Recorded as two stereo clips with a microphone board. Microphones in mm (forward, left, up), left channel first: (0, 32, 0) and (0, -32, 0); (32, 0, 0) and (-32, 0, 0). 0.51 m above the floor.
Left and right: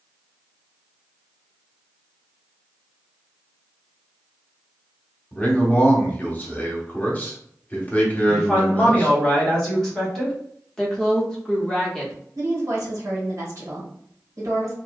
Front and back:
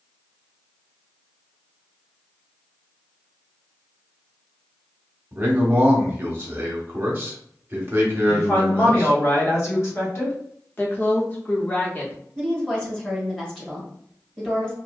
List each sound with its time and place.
5.3 s a man speaking: 145° left, 0.9 m
8.3 s a woman speaking: 15° left, 1.4 m
10.8 s a woman speaking: 25° left, 0.9 m
12.3 s a woman speaking: 75° right, 1.7 m